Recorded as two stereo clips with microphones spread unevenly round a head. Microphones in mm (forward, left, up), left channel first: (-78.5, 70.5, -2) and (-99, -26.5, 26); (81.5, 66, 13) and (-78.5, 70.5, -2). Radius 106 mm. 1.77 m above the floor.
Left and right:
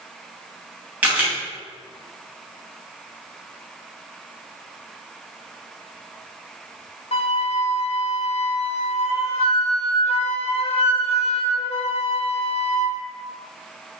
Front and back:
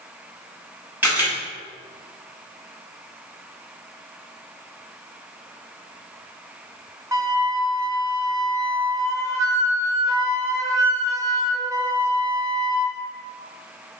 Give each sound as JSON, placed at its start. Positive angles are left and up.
{"t": 1.0, "sound": "a camera shutter", "azimuth_deg": -100, "distance_m": 1.2}
{"t": 7.1, "sound": "a flute", "azimuth_deg": 105, "distance_m": 0.7}